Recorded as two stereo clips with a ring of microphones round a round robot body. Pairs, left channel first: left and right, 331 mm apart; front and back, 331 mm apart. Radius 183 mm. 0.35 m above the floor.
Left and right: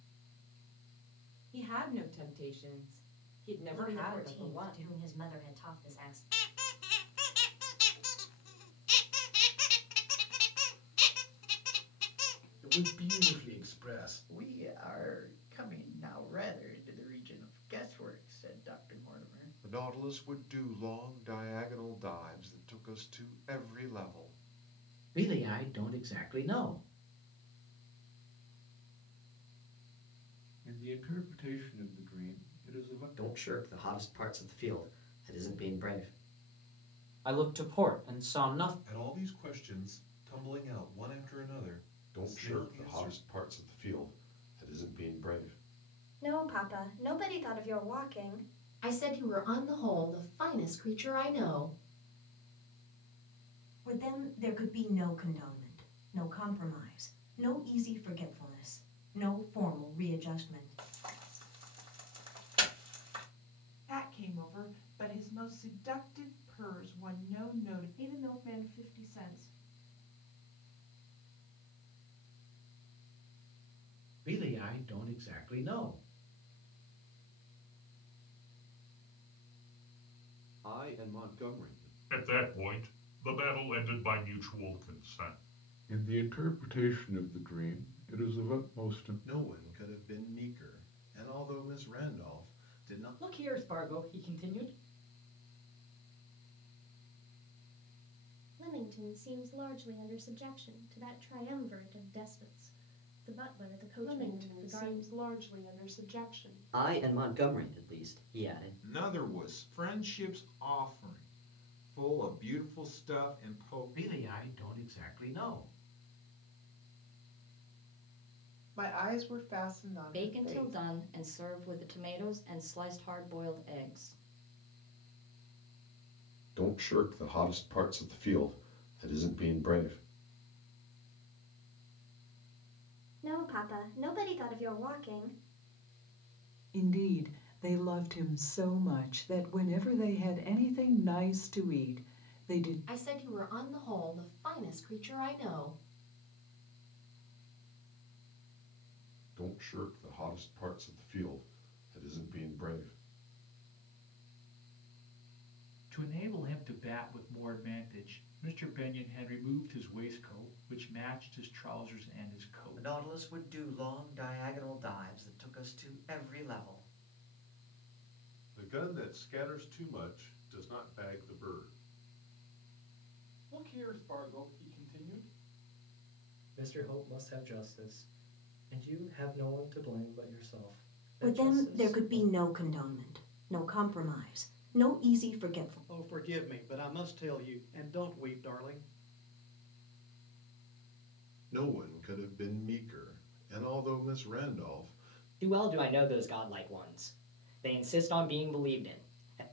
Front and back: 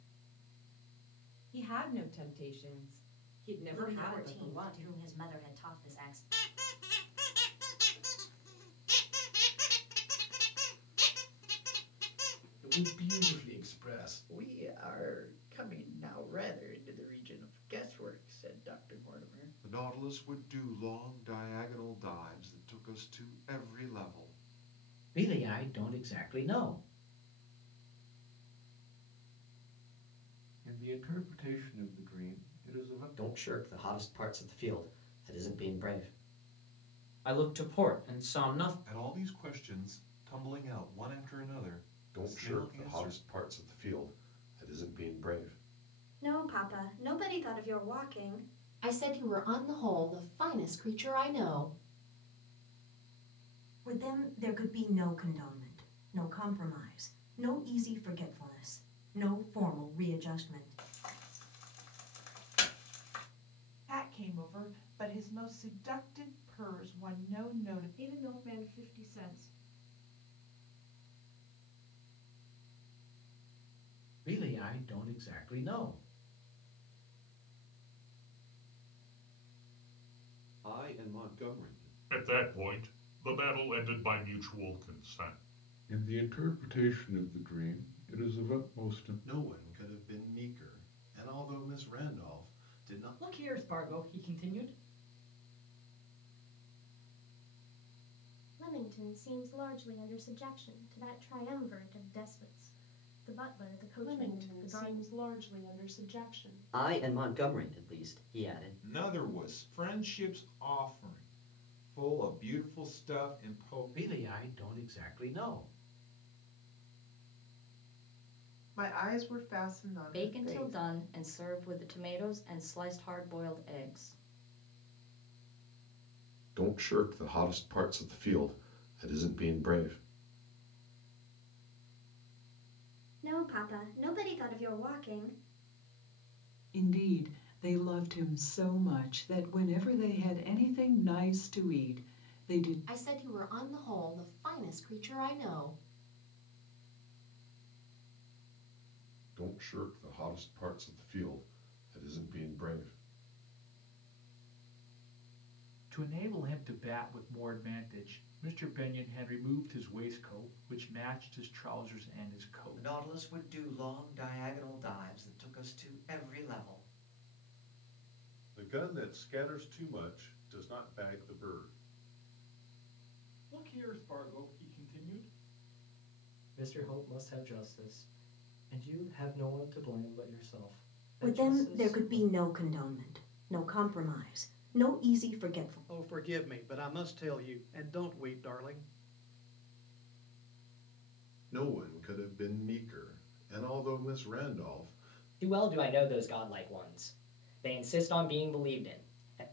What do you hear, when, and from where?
1.5 s a woman speaking: 30° right, 1.7 m; by 4.7 s 165° left, 1.8 m
3.7 s a woman speaking: 135° left, 3 m
6.3 s a squeak: 80° left, 0.5 m
12.6 s a man speaking: 5° right, 2.5 m
14.3 s a man speaking: 130° left, 1.6 m
19.6 s a man speaking: 5° right, 1.1 m
25.1 s a man speaking: 35° right, 1.1 m
30.6 s a man speaking: 145° left, 2.5 m
33.2 s a man speaking: 60° left, 1.4 m
37.2 s a man speaking: 25° right, 1.1 m
38.9 s a man speaking: 140° left, 2.0 m
42.1 s a man speaking: 125° left, 2.0 m
46.2 s a woman speaking: straight behind, 1.7 m
48.8 s a woman speaking: 125° left, 2.5 m
53.9 s a woman speaking: 130° left, 3 m
60.8 s frying: 20° right, 1.6 m
63.9 s a woman speaking: 150° left, 1.9 m
68.0 s a woman speaking: 140° left, 3 m
74.2 s a man speaking: 55° right, 1.5 m
80.6 s a man speaking: 145° right, 0.8 m
82.1 s a man speaking: 105° left, 1.8 m
85.9 s a man speaking: 10° left, 0.9 m
89.2 s a man speaking: 160° left, 2.5 m
93.2 s a man speaking: 155° right, 1.6 m
98.6 s a woman speaking: 30° right, 1.1 m
104.0 s a woman speaking: 40° right, 1.7 m
106.7 s a man speaking: 90° right, 1.0 m
108.8 s a man speaking: 55° left, 1.3 m
113.9 s a man speaking: 155° left, 3 m
118.8 s a woman speaking: 20° right, 1.5 m
120.1 s a woman speaking: 95° right, 0.9 m
126.6 s a man speaking: 155° left, 1.1 m
133.2 s a woman speaking: 165° right, 0.9 m
136.7 s a woman speaking: 10° left, 1.0 m
142.9 s a woman speaking: 175° left, 1.7 m
149.4 s a man speaking: 145° left, 1.7 m
155.9 s a man speaking: 135° left, 2.0 m
162.8 s a man speaking: 5° right, 2.5 m
168.6 s a man speaking: 130° left, 2.0 m
173.5 s a man speaking: 40° right, 2 m
176.6 s a man speaking: 45° right, 1.4 m
181.2 s a woman speaking: 130° right, 0.8 m
185.9 s a man speaking: 90° left, 0.9 m
191.5 s a man speaking: 100° right, 0.8 m
195.4 s a man speaking: 50° right, 0.9 m